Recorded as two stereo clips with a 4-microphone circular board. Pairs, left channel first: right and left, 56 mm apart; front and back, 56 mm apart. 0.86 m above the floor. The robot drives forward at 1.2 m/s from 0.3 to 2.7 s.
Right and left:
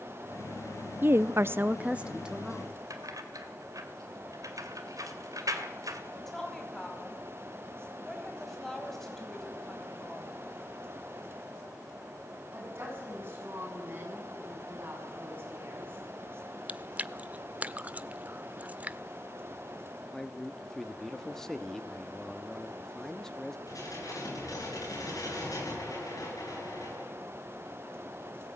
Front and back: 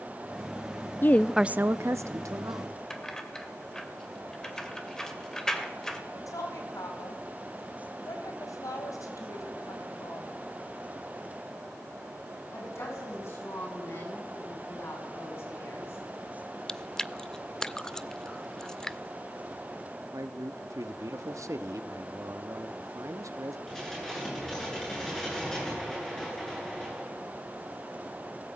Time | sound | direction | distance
1.0 | a woman speaking | 45° left | 0.6 m
2.9 | keys jangling | 80° left | 2 m
6.1 | a woman speaking | 5° right | 4.5 m
12.5 | a woman speaking | 40° left | 8.5 m
16.7 | chewing | 65° left | 0.5 m
20.1 | a man speaking | 170° right | 1.2 m
23.7 | dishes clattering | 80° right | 9.5 m